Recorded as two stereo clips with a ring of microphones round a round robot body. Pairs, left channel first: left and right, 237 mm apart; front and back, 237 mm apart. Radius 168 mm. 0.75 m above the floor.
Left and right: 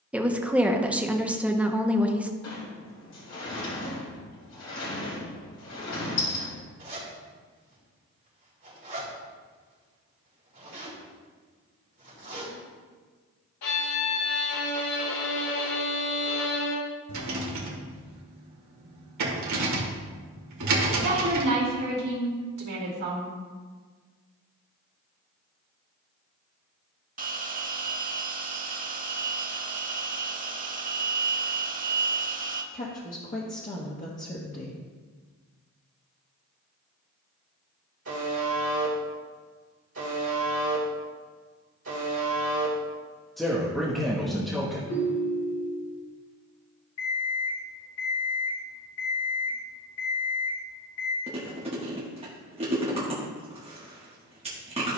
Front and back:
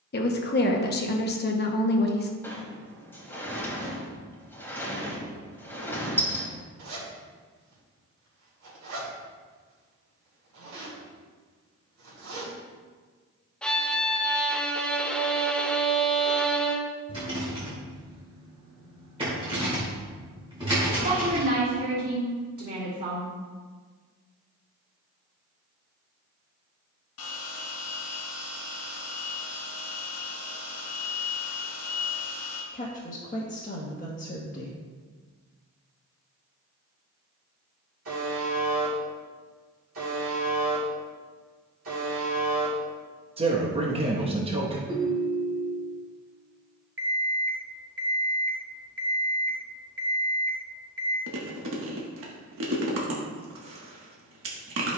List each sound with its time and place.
0.1 s a woman speaking: 10° right, 0.8 m
2.4 s a sliding door: 80° left, 2.5 m
6.8 s a zipper: 155° right, 3 m
13.6 s a violin: 85° left, 0.9 m
17.1 s a rattle: 105° right, 1.4 m
20.9 s a woman speaking: 120° right, 2.5 m
27.2 s a bell: 35° right, 0.9 m
32.7 s a woman speaking: 45° left, 1.2 m
38.0 s a buzzer: 140° right, 2.5 m
43.4 s a man speaking: straight behind, 1.0 m
44.9 s a ringtone: 110° left, 1.8 m
47.0 s an alarm clock: 140° left, 1.4 m
51.3 s chewing: 155° right, 1.3 m